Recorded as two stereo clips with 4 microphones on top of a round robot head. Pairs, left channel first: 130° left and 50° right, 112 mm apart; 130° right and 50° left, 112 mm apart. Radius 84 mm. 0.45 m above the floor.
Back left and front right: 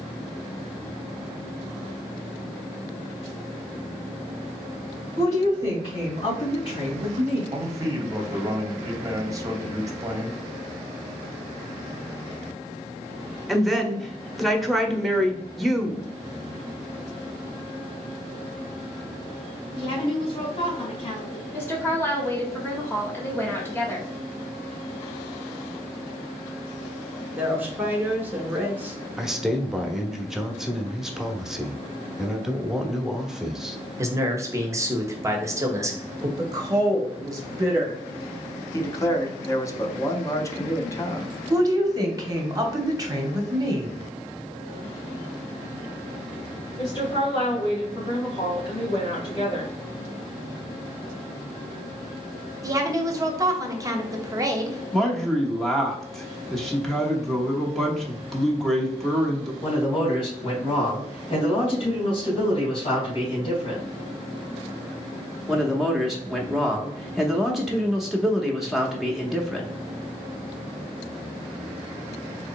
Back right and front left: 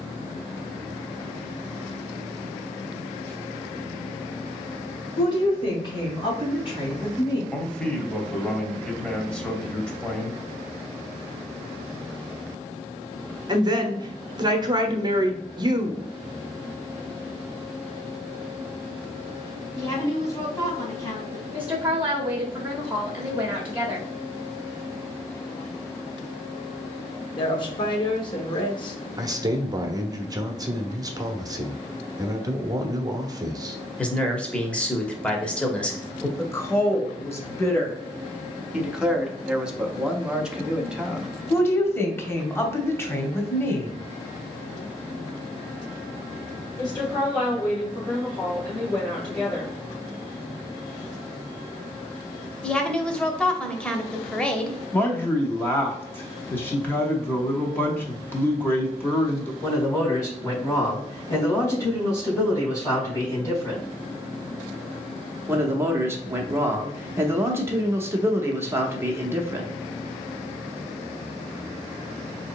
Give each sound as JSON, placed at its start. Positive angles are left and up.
{"t": 5.2, "sound": "a woman speaking", "azimuth_deg": -170, "distance_m": 2.0}
{"t": 7.5, "sound": "a man speaking", "azimuth_deg": -60, "distance_m": 1.0}
{"t": 13.5, "sound": "a woman speaking", "azimuth_deg": 40, "distance_m": 1.0}
{"t": 19.8, "sound": "a woman speaking", "azimuth_deg": 170, "distance_m": 2.0}
{"t": 21.5, "sound": "a woman speaking", "azimuth_deg": 95, "distance_m": 1.4}
{"t": 27.4, "sound": "a woman speaking", "azimuth_deg": -115, "distance_m": 1.3}
{"t": 29.2, "sound": "a man speaking", "azimuth_deg": 35, "distance_m": 0.9}
{"t": 34.0, "sound": "a man speaking", "azimuth_deg": -65, "distance_m": 0.9}
{"t": 36.4, "sound": "a woman speaking", "azimuth_deg": -80, "distance_m": 1.6}
{"t": 38.7, "sound": "a man speaking", "azimuth_deg": 125, "distance_m": 0.9}
{"t": 41.5, "sound": "a woman speaking", "azimuth_deg": -75, "distance_m": 1.1}
{"t": 46.8, "sound": "a woman speaking", "azimuth_deg": 180, "distance_m": 2.0}
{"t": 52.6, "sound": "a woman speaking", "azimuth_deg": -60, "distance_m": 1.0}
{"t": 54.9, "sound": "a man speaking", "azimuth_deg": -145, "distance_m": 1.1}
{"t": 59.6, "sound": "a man speaking", "azimuth_deg": 170, "distance_m": 2.0}
{"t": 65.5, "sound": "a man speaking", "azimuth_deg": 35, "distance_m": 0.8}